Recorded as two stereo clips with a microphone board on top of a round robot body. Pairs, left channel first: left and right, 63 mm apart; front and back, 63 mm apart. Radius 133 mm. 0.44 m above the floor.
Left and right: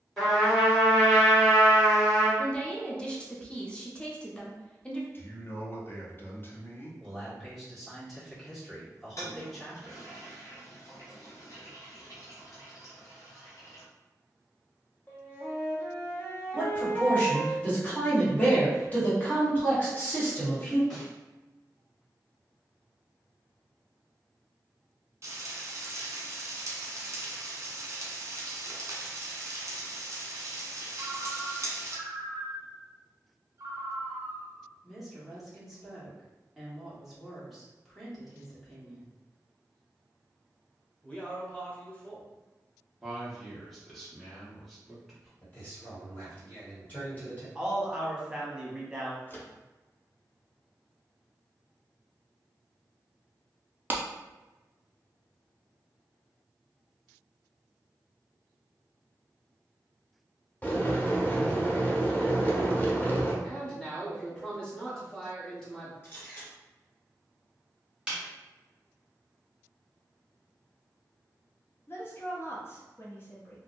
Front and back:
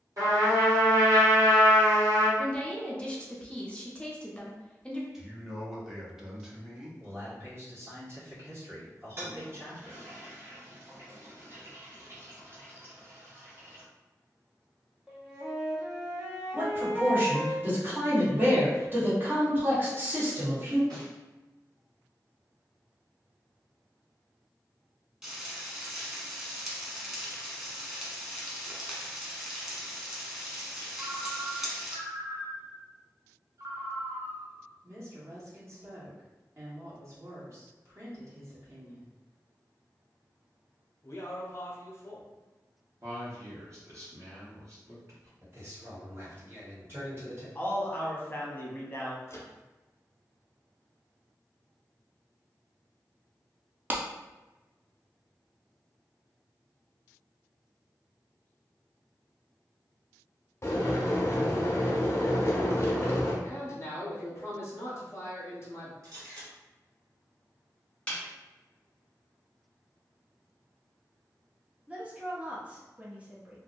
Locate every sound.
0.2 s a trumpet: 175° left, 1.9 m
2.4 s a woman speaking: 40° left, 0.9 m
5.1 s a man speaking: 100° left, 1.0 m
7.0 s a man speaking: straight behind, 1.7 m
9.2 s a toilet flushing: 125° left, 0.6 m
15.1 s a flute: 110° left, 1.1 m
16.5 s a man speaking: 140° left, 1.6 m
20.9 s a snare drum: straight behind, 1.3 m
25.2 s frying: 100° right, 1.1 m
31.0 s a ringtone: 135° right, 0.6 m
34.8 s a woman speaking: 175° right, 1.6 m
41.0 s a man speaking: 25° left, 1.1 m
43.0 s a man speaking: straight behind, 1.3 m
45.4 s a man speaking: 145° left, 1.7 m
47.5 s a man speaking: 20° right, 1.1 m
49.3 s a microwave: 35° left, 0.7 m
53.9 s a clap: 135° right, 0.6 m
60.6 s boiling: 30° left, 1.0 m
63.4 s a man speaking: 15° left, 1.2 m
66.0 s a camera shutter: 150° left, 1.3 m
68.1 s a snare drum: 35° right, 1.4 m
71.9 s a woman speaking: 120° left, 1.1 m